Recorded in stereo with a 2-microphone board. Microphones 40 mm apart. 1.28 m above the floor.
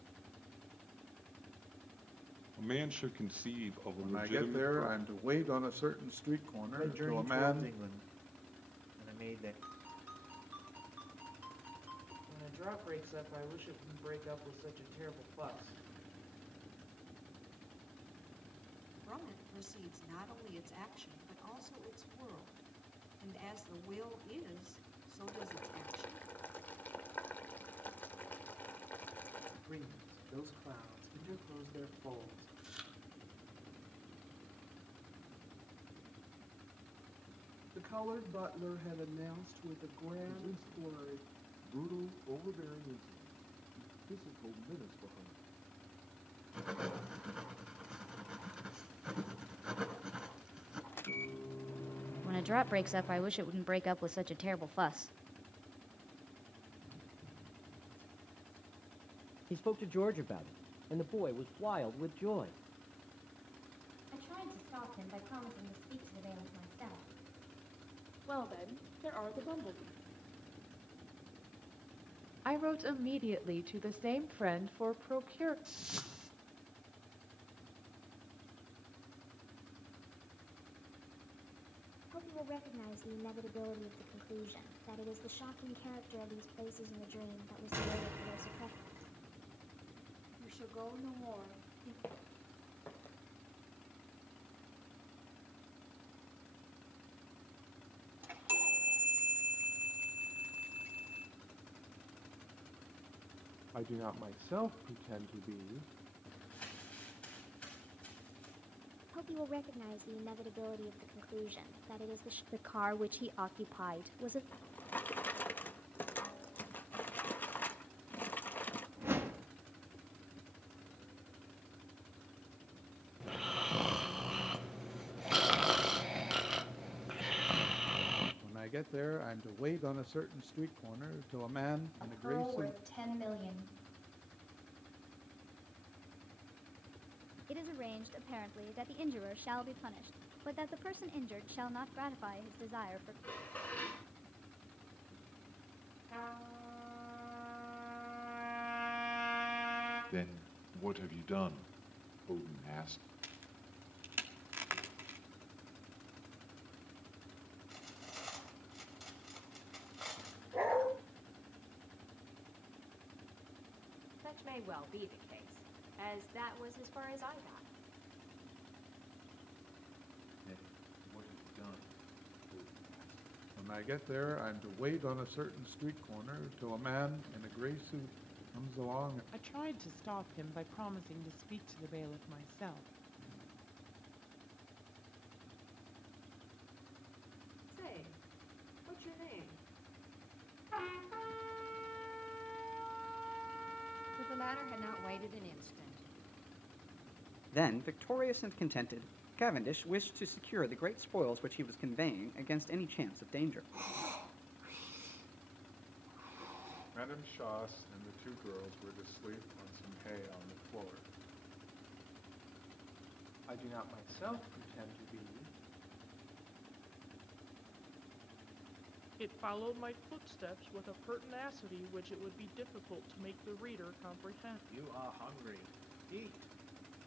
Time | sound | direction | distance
2.6 | a man speaking | 15° right (ahead or behind) | 1.3 m
4.0 | a man speaking | 80° right | 1.4 m
6.7 | a man speaking | 70° right (ahead or behind) | 2 m
9.6 | a ringtone | 50° right (ahead or behind) | 8.5 m
12.3 | a woman speaking | 70° right (ahead or behind) | 4 m
19.1 | a woman speaking | 15° right (ahead or behind) | 3.5 m
25.3 | boiling | 55° left (ahead or behind) | 1.6 m
29.7 | a man speaking | 70° right (ahead or behind) | 2.5 m
32.6 | chewing | 15° right (ahead or behind) | 3 m
37.8 | a woman speaking | 70° right (ahead or behind) | 2.5 m
40.2 | a man speaking | 20° right (ahead or behind) | 1.5 m
46.5 | writing | 20° right (ahead or behind) | 4 m
50.9 | a microwave | 70° left (ahead or behind) | 0.6 m
52.2 | a woman speaking | 25° right (ahead or behind) | 0.6 m
56.7 | chewing | 55° left (ahead or behind) | 4.5 m
59.5 | a man speaking | 40° left (ahead or behind) | 0.6 m
64.1 | a woman speaking | 45° right (ahead or behind) | 6.5 m
68.3 | a woman speaking | 25° left (ahead or behind) | 2 m
72.5 | a woman speaking | 35° right (ahead or behind) | 1.0 m
75.7 | a whoosh | 20° right (ahead or behind) | 1.7 m
82.1 | a woman speaking | 65° left (ahead or behind) | 2 m
87.7 | an explosion | 90° right | 4 m
90.4 | a woman speaking | 10° right (ahead or behind) | 2.5 m
92.0 | footsteps | 50° left (ahead or behind) | 3 m
98.2 | a chime | 60° right (ahead or behind) | 3.5 m
103.7 | a man speaking | 50° right (ahead or behind) | 0.6 m
106.5 | crumpling | 30° left (ahead or behind) | 9.5 m
109.1 | a woman speaking | 40° right (ahead or behind) | 0.6 m
112.5 | a woman speaking | 40° right (ahead or behind) | 0.5 m
114.5 | a drawer | 50° left (ahead or behind) | 0.9 m
119.0 | a whoosh | 80° right | 2 m
123.2 | snoring | 10° right (ahead or behind) | 0.8 m
128.4 | a man speaking | 5° right (ahead or behind) | 0.5 m
132.0 | a woman speaking | 10° left (ahead or behind) | 7.5 m
137.5 | a woman speaking | 45° right (ahead or behind) | 0.5 m
143.2 | dishes clattering | 40° left (ahead or behind) | 8.5 m
146.1 | a trumpet | 10° right (ahead or behind) | 9.5 m
150.1 | a man speaking | 35° left (ahead or behind) | 1.7 m
153.2 | a crack | 80° right | 2 m
157.7 | cutlery clinking | 5° right (ahead or behind) | 5 m
160.5 | a dog barking | 55° right (ahead or behind) | 8 m
164.2 | a woman speaking | 75° right (ahead or behind) | 1.8 m
170.4 | a man speaking | 50° left (ahead or behind) | 3 m
173.6 | a man speaking | 45° right (ahead or behind) | 1.0 m
179.3 | a woman speaking | 25° left (ahead or behind) | 0.8 m
183.2 | an explosion | 30° left (ahead or behind) | 6 m
187.7 | a woman speaking | 70° left (ahead or behind) | 5.5 m
190.7 | a trumpet | 5° right (ahead or behind) | 5 m
194.2 | a woman speaking | 35° left (ahead or behind) | 1.6 m
197.5 | a man speaking | 60° left (ahead or behind) | 0.7 m
203.7 | breathing | 75° right (ahead or behind) | 4 m
206.9 | a man speaking | 45° left (ahead or behind) | 2 m
213.5 | a man speaking | 40° left (ahead or behind) | 1.9 m
219.2 | a woman speaking | 5° left (ahead or behind) | 0.8 m
224.7 | a man speaking | 75° right (ahead or behind) | 1.2 m